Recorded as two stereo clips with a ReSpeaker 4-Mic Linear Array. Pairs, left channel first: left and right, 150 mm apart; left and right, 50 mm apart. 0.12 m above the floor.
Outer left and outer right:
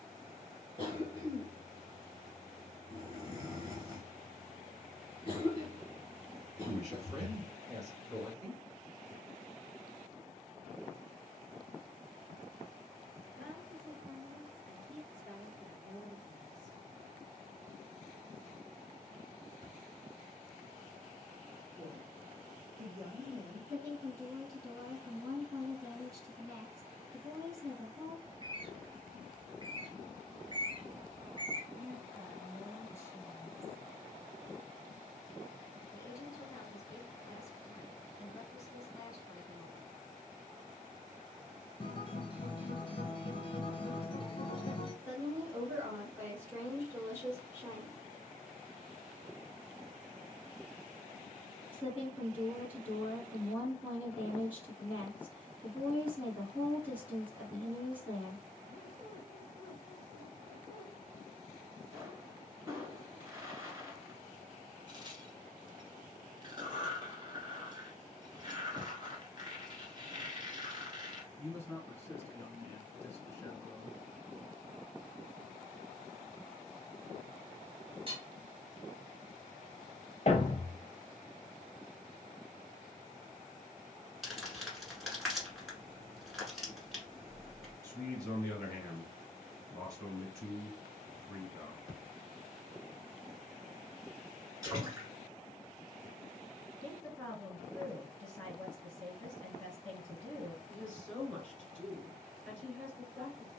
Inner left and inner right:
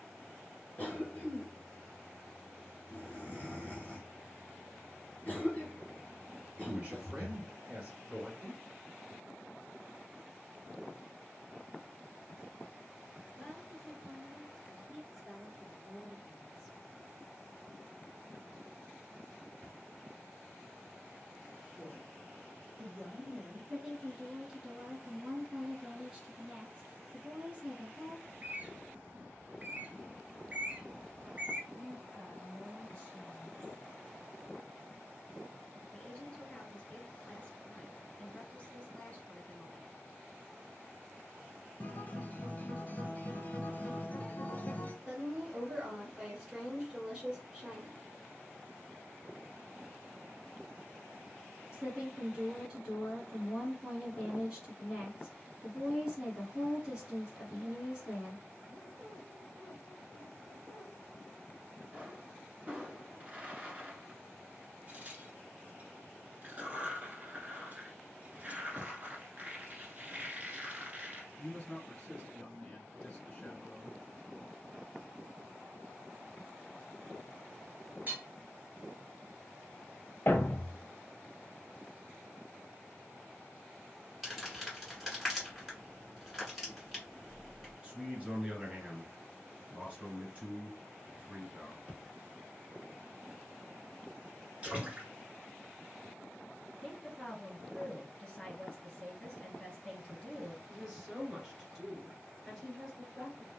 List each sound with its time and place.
0.8 s a cough: 35° left (ahead or behind), 1.8 m
6.7 s a man speaking: 25° right (ahead or behind), 1.4 m
13.3 s a woman speaking: 5° left (ahead or behind), 1.8 m
19.6 s a splash: 40° right (ahead or behind), 1.7 m
21.8 s a woman speaking: 35° right (ahead or behind), 2.0 m
23.7 s a woman speaking: 20° right (ahead or behind), 1.8 m
28.2 s a bird: 35° right (ahead or behind), 0.8 m
31.7 s a woman speaking: 20° left (ahead or behind), 1.8 m
35.9 s a woman speaking: 20° left (ahead or behind), 1.4 m
41.8 s a guitar: 35° left (ahead or behind), 0.6 m
45.0 s a woman speaking: 15° right (ahead or behind), 1.5 m
51.7 s a woman speaking: 10° right (ahead or behind), 1.3 m
58.7 s a squeak: 45° right (ahead or behind), 1.3 m
61.9 s a pop: 25° right (ahead or behind), 1.2 m
64.9 s a crack: 30° right (ahead or behind), 1.0 m
71.4 s a man speaking: 15° left (ahead or behind), 1.1 m
78.1 s hammering: 35° right (ahead or behind), 1.6 m
80.3 s a thud: 45° left (ahead or behind), 0.5 m
84.2 s crumpling: centre (ahead or behind), 1.8 m
87.8 s a man speaking: 25° right (ahead or behind), 1.9 m
91.9 s a splash: 25° right (ahead or behind), 1.6 m
96.8 s a woman speaking: 10° left (ahead or behind), 1.2 m
100.7 s a woman speaking: 5° left (ahead or behind), 2 m